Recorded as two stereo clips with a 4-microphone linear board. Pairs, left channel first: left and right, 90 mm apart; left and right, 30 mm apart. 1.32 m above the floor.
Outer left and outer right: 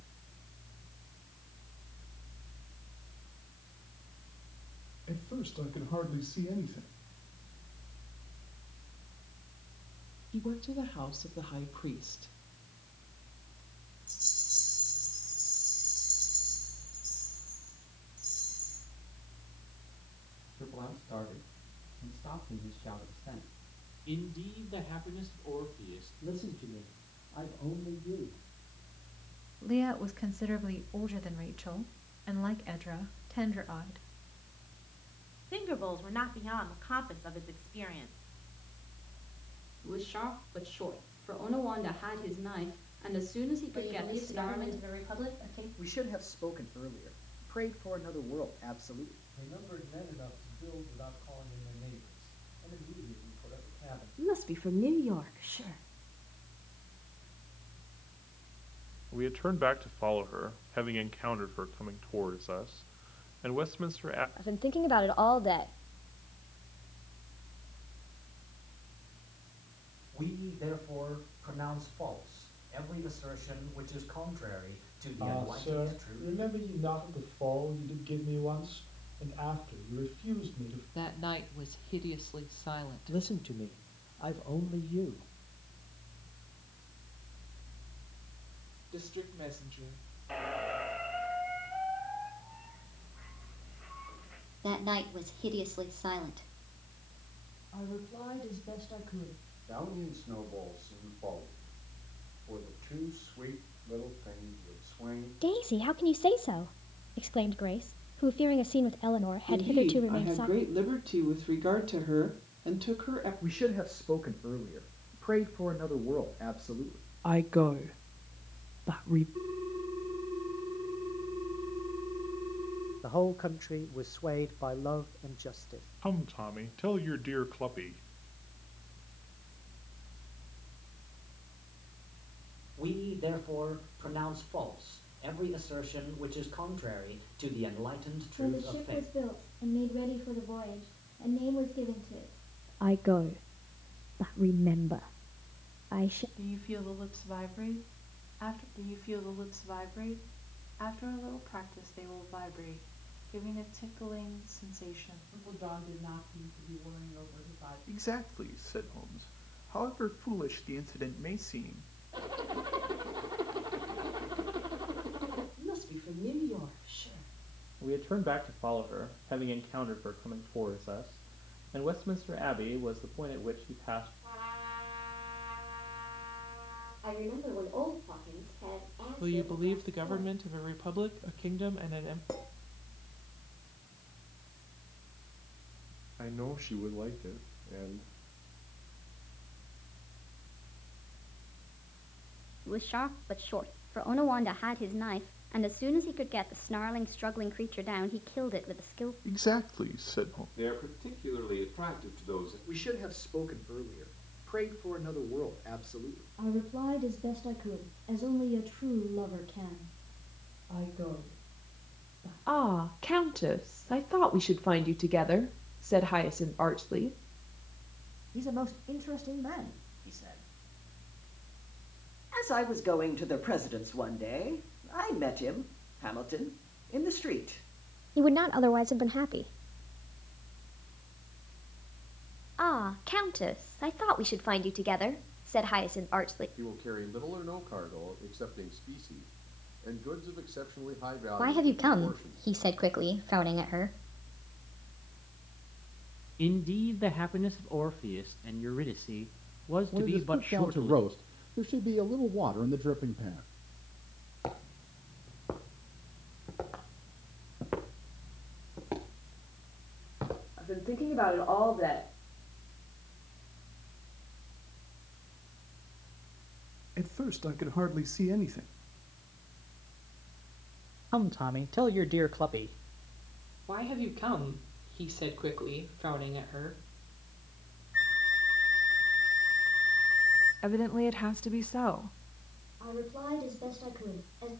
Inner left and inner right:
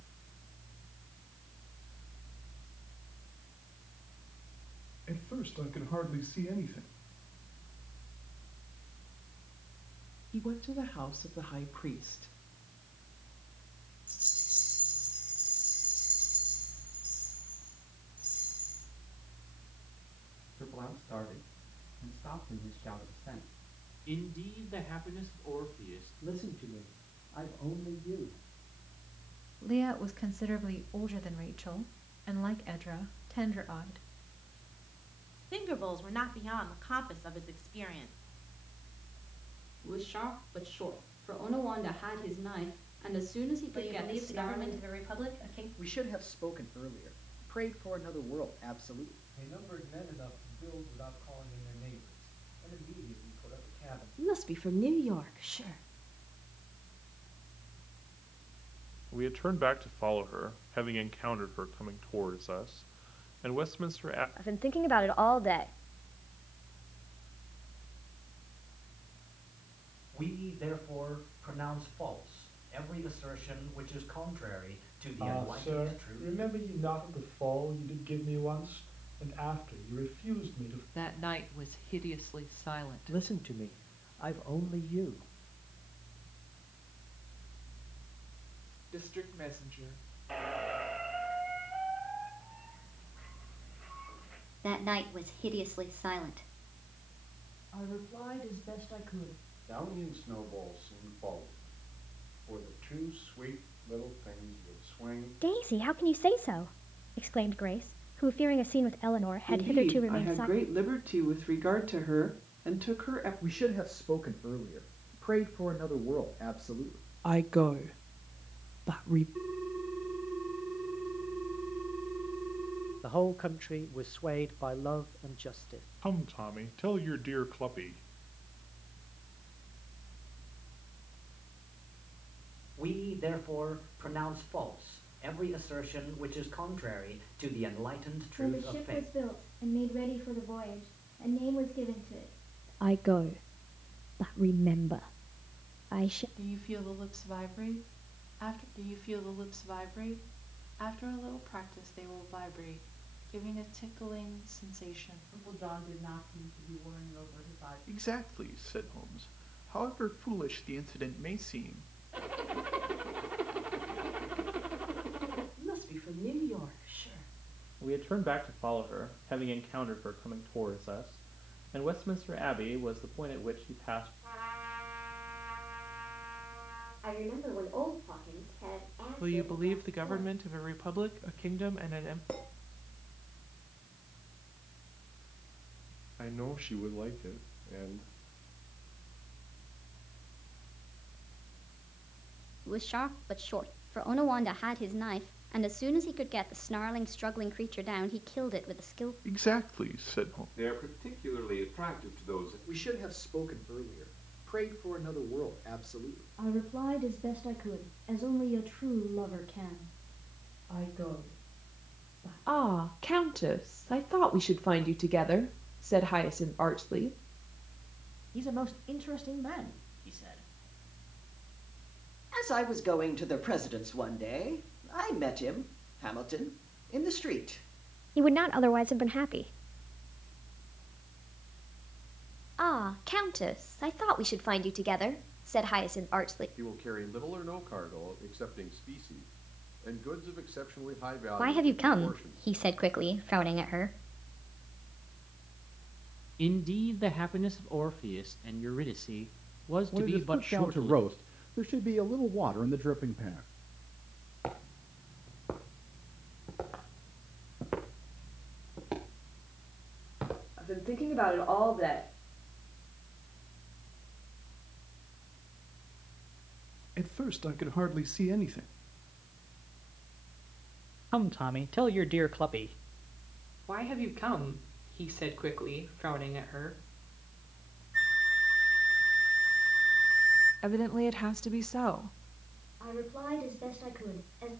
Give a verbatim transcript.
At first, I could hardly see anything. He went to the house of the high priest. Sir Blount started and stopped in his scout of ascent. Indeed, the happiness of Orpheus. Listen to me. I've only you. Leah was considerably older than Rachel, and like Edra, tender-eyed. Finger bowls were not beyond the compass of his experience. It was sharp but short, for Onawandah had his knife, and as soon as he could get the snarling of the Republic of King... We should have spoken earlier. Prayed for another world, absolutely. They numbered men enough to build without calling in their neighbors, and immediately put up a cabin. You must be from New York, sure. We had turned back to follow her, having encountered her coming towards us, and Westminster... A- I've been thinking about it all day. We, therefore, pronounce false every assertion which is contrary to the uh, enlightened sir, truth. Remember ye not the fall you did give me once, and after you refused me to... That night was hideously silent. Listen to me. I've only you. District Messenger. That night was hideously silent. I replied as best I could. Valiant Snowball soon followed, for the two sweet little things would swing... Daisy, how can you say so? Exclaimed Grace, who, fearing a scene with Eleanor, had Indeed, hitherto remained silent. I had great liberty with regard to her, and took her... Ep- we should have spoken earlier. Prayed for another world, absolutely. I go, but re... The whole country was swayed by love and justice. Come, Tommy, tell your dear Cluppy. We, therefore, pronounce false every assertion which is contrary to the enlightened truth of faith. When the ship was built and made ready for the voyage, a name was given to it. I go, but remember, I shall... Do you feel the lips vibrate? After do you feel the lips vibrate? After a little practice, they will vibrate, giving a tickling sensation. Uncle John did not seem to be worrying over his eyes. Exactly, said Holmes. However foolish the incident may seem. You must be from New York, sure. We had turned back to follow her, having encountered her coming towards us, and Westminster Abbey was the point at which he passed. I remember when old Hawkins had acid... Will you believe the government of a republic, a kingdom, and an empire? I know she would like it, and... It was sharp but short, for Onawandah had his knife, and as soon as he could get the snarling, struggling creature down, he killed it with a skill... Exactly, said Holmes. They are particularly attractive to those... We should have spoken earlier. Prayed for another world, absolutely. I replied as best I could, as only a true lover can. I go. But... Ah, Countess, I thought we should find you together, said Hyacinth archly. He's a most interesting man, he said. As I was going to the president's one day, I met him, Hamilton, in the street. He would not otherwise have been happy. Ah, Countess, I thought we should find you together, said Hyacinth archly. He will carry little or no cargo, excepting specie, and goods of exceptionally high value. Why have you come? He said quickly, frowning at her. Indeed, the happiness of Orpheus and Eurydice was when to be but short to roast. There should be a little water in the dripping pan. I've been thinking about it all day. At first, I could hardly see anything. Come, Tommy, tell your dear Cluppy. Why have you come? He said quickly, frowning at her. Evidently, it has to be so. I replied as best I could, as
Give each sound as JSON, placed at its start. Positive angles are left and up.
{"t": 5.1, "sound": "a man speaking", "side_deg": 75, "distance_m": 6.5}
{"t": 10.3, "sound": "a woman speaking", "side_deg": 80, "distance_m": 2.5}
{"t": 14.1, "sound": "a rattle", "side_deg": -55, "distance_m": 8.5}
{"t": 20.6, "sound": "a man speaking", "side_deg": 85, "distance_m": 7.5}
{"t": 24.1, "sound": "a man speaking", "side_deg": 85, "distance_m": 3.5}
{"t": 26.2, "sound": "a man speaking", "side_deg": 90, "distance_m": 2.5}
{"t": 29.6, "sound": "a woman speaking", "side_deg": -5, "distance_m": 2.0}
{"t": 35.5, "sound": "a woman speaking", "side_deg": 20, "distance_m": 2.5}
{"t": 39.8, "sound": "a woman speaking", "side_deg": 0, "distance_m": 3.5}
{"t": 43.7, "sound": "a woman speaking", "side_deg": -45, "distance_m": 9.0}
{"t": 45.8, "sound": "a man speaking", "side_deg": 35, "distance_m": 2.5}
{"t": 49.4, "sound": "a man speaking", "side_deg": 50, "distance_m": 6.0}
{"t": 54.2, "sound": "a woman speaking", "side_deg": -25, "distance_m": 1.3}
{"t": 59.1, "sound": "a man speaking", "side_deg": -10, "distance_m": 0.9}
{"t": 64.4, "sound": "a woman speaking", "side_deg": 60, "distance_m": 0.7}
{"t": 70.1, "sound": "a man speaking", "side_deg": -40, "distance_m": 9.0}
{"t": 75.2, "sound": "a man speaking", "side_deg": -85, "distance_m": 5.5}
{"t": 81.0, "sound": "a woman speaking", "side_deg": 65, "distance_m": 1.6}
{"t": 83.1, "sound": "a man speaking", "side_deg": 85, "distance_m": 1.3}
{"t": 88.9, "sound": "a woman speaking", "side_deg": -80, "distance_m": 4.0}
{"t": 90.3, "sound": "a squeak", "side_deg": -5, "distance_m": 2.5}
{"t": 94.6, "sound": "a woman speaking", "side_deg": -65, "distance_m": 2.5}
{"t": 97.7, "sound": "a woman speaking", "side_deg": 70, "distance_m": 7.5}
{"t": 99.7, "sound": "a man speaking", "side_deg": -40, "distance_m": 8.0}
{"t": 105.4, "sound": "a woman speaking", "side_deg": 75, "distance_m": 0.6}
{"t": 109.5, "sound": "a woman speaking", "side_deg": -85, "distance_m": 3.0}
{"t": 113.4, "sound": "a man speaking", "side_deg": -5, "distance_m": 1.7}
{"t": 117.2, "sound": "a woman speaking", "side_deg": -15, "distance_m": 0.8}
{"t": 119.3, "sound": "a ringtone", "side_deg": -50, "distance_m": 7.5}
{"t": 123.0, "sound": "a man speaking", "side_deg": 40, "distance_m": 0.7}
{"t": 126.0, "sound": "a man speaking", "side_deg": 5, "distance_m": 1.3}
{"t": 132.8, "sound": "a man speaking", "side_deg": -80, "distance_m": 4.5}
{"t": 138.4, "sound": "a woman speaking", "side_deg": 70, "distance_m": 2.5}
{"t": 142.8, "sound": "a woman speaking", "side_deg": -25, "distance_m": 0.6}
{"t": 146.4, "sound": "a woman speaking", "side_deg": 15, "distance_m": 2.5}
{"t": 148.8, "sound": "a woman speaking", "side_deg": 30, "distance_m": 3.0}
{"t": 155.3, "sound": "a woman speaking", "side_deg": -70, "distance_m": 7.5}
{"t": 157.9, "sound": "a man speaking", "side_deg": 35, "distance_m": 1.9}
{"t": 162.1, "sound": "a zipper", "side_deg": -50, "distance_m": 2.0}
{"t": 165.6, "sound": "a woman speaking", "side_deg": -75, "distance_m": 5.5}
{"t": 167.8, "sound": "a man speaking", "side_deg": -50, "distance_m": 1.3}
{"t": 174.2, "sound": "a trumpet", "side_deg": -85, "distance_m": 5.0}
{"t": 177.0, "sound": "a woman speaking", "side_deg": -85, "distance_m": 6.0}
{"t": 179.2, "sound": "a woman speaking", "side_deg": -75, "distance_m": 1.6}
{"t": 182.3, "sound": "a clink", "side_deg": 45, "distance_m": 2.5}
{"t": 186.2, "sound": "a man speaking", "side_deg": -35, "distance_m": 2.0}
{"t": 192.7, "sound": "a woman speaking", "side_deg": 20, "distance_m": 0.9}
{"t": 199.2, "sound": "a man speaking", "side_deg": 50, "distance_m": 0.9}
{"t": 200.6, "sound": "a man speaking", "side_deg": 75, "distance_m": 8.5}
{"t": 202.7, "sound": "a man speaking", "side_deg": 10, "distance_m": 3.0}
{"t": 206.4, "sound": "a woman speaking", "side_deg": -75, "distance_m": 2.0}
{"t": 210.7, "sound": "a woman speaking", "side_deg": -85, "distance_m": 5.0}
{"t": 212.5, "sound": "a woman speaking", "side_deg": 5, "distance_m": 1.0}
{"t": 218.3, "sound": "a man speaking", "side_deg": -35, "distance_m": 2.5}
{"t": 222.3, "sound": "a man speaking", "side_deg": 25, "distance_m": 3.0}
{"t": 228.2, "sound": "a woman speaking", "side_deg": -45, "distance_m": 0.5}
{"t": 232.6, "sound": "a woman speaking", "side_deg": 15, "distance_m": 1.2}
{"t": 236.6, "sound": "a man speaking", "side_deg": -55, "distance_m": 2.5}
{"t": 241.4, "sound": "a woman speaking", "side_deg": -45, "distance_m": 1.2}
{"t": 246.4, "sound": "a man speaking", "side_deg": 20, "distance_m": 0.9}
{"t": 249.9, "sound": "a man speaking", "side_deg": -65, "distance_m": 0.7}
{"t": 254.4, "sound": "footsteps", "side_deg": 50, "distance_m": 3.5}
{"t": 260.6, "sound": "a woman speaking", "side_deg": 40, "distance_m": 3.5}
{"t": 267.0, "sound": "a man speaking", "side_deg": -35, "distance_m": 1.2}
{"t": 271.1, "sound": "a man speaking", "side_deg": -45, "distance_m": 0.9}
{"t": 273.7, "sound": "a woman speaking", "side_deg": -75, "distance_m": 3.0}
{"t": 277.9, "sound": "a flute", "side_deg": -20, "distance_m": 4.5}
{"t": 280.6, "sound": "a woman speaking", "side_deg": 15, "distance_m": 0.8}
{"t": 282.8, "sound": "a woman speaking", "side_deg": -60, "distance_m": 5.0}